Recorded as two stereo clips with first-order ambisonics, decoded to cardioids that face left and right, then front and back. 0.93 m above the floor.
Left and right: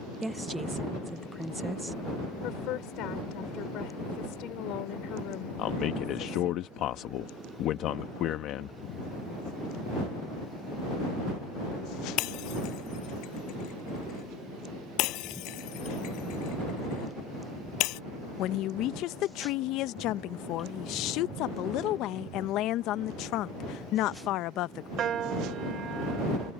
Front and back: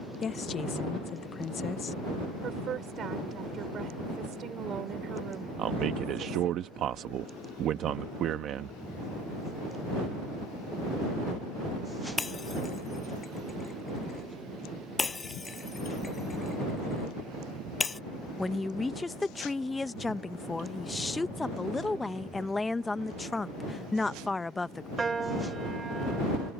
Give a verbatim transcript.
Yes, Jason, said the princess. Her first act after breakfasting alone in her room. I'll make it as short as possible, went on the queer man. When he reaches the tree he is jumping for, he shoots up a little way and lands on the trunk, not far above the ground.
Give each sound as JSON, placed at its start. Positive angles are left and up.
{"t": 0.2, "sound": "a woman speaking", "azimuth_deg": -15}
{"t": 2.4, "sound": "a woman speaking", "azimuth_deg": 120}
{"t": 5.6, "sound": "a man speaking", "azimuth_deg": 130}
{"t": 12.2, "sound": "breaking glass", "azimuth_deg": 75}
{"t": 18.4, "sound": "a woman speaking", "azimuth_deg": 80}
{"t": 25.0, "sound": "a piano", "azimuth_deg": -115}